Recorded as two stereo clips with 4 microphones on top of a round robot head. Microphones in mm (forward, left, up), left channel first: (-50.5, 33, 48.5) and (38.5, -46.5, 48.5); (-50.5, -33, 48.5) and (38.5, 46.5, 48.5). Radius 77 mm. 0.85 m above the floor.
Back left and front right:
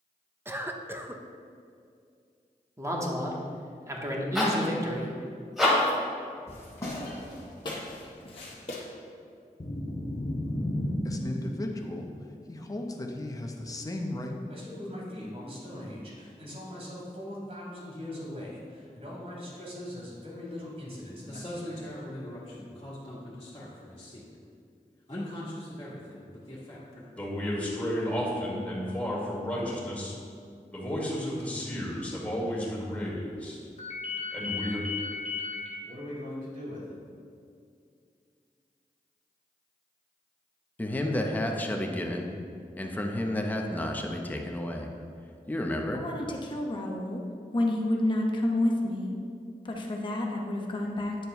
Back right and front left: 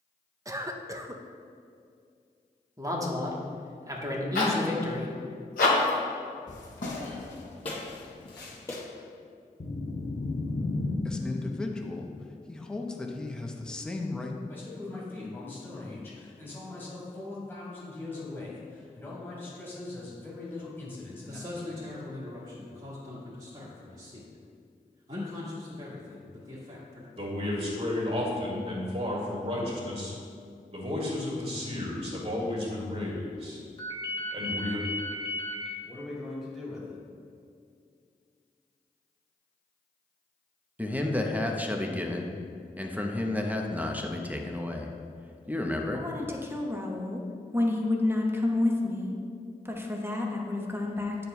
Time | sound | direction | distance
0.5 | a cough | 10° left | 0.6 m
2.8 | a man speaking | 5° left | 1.0 m
4.3 | a zipper | 130° right | 1.7 m
6.5 | footsteps | 155° right | 2 m
9.6 | a whoosh | 170° right | 0.8 m
11.1 | a man speaking | 145° left | 0.7 m
14.5 | a man speaking | 65° right | 2.5 m
21.3 | a man speaking | 80° left | 1.5 m
27.2 | a man speaking | 60° left | 1.7 m
33.8 | a ringtone | 175° left | 1.8 m
35.9 | a man speaking | 45° right | 2.5 m
40.8 | a man speaking | 90° left | 0.7 m
45.9 | a woman speaking | 105° left | 0.9 m